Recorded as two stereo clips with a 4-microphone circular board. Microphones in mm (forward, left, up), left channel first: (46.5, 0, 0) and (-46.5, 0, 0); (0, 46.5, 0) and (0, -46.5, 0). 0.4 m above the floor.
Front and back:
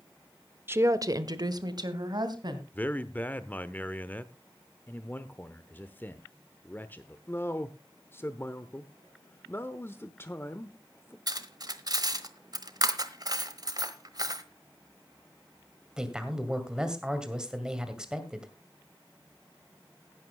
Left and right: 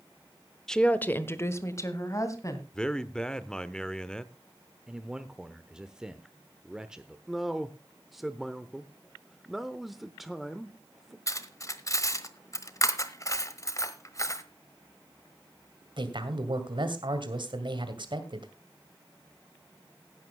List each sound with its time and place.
0.7 s a woman speaking: 170° left, 0.8 m; by 2.6 s 145° left, 3 m
2.7 s a man speaking: 20° left, 0.8 m
4.9 s a man speaking: 20° right, 0.9 m
7.3 s a man speaking: 5° right, 0.8 m
11.3 s cutlery clinking: 140° left, 1.1 m
16.0 s a man speaking: 100° right, 2 m